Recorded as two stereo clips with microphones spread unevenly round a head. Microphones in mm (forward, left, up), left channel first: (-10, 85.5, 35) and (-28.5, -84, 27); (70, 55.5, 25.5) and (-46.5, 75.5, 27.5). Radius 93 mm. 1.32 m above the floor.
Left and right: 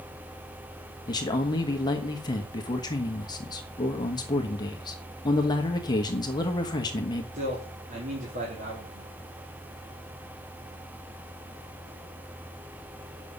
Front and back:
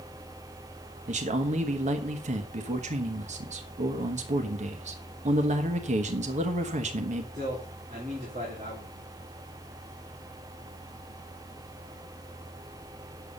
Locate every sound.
1.1 s a man speaking: 150° left, 1.2 m
7.3 s a man speaking: 140° right, 3 m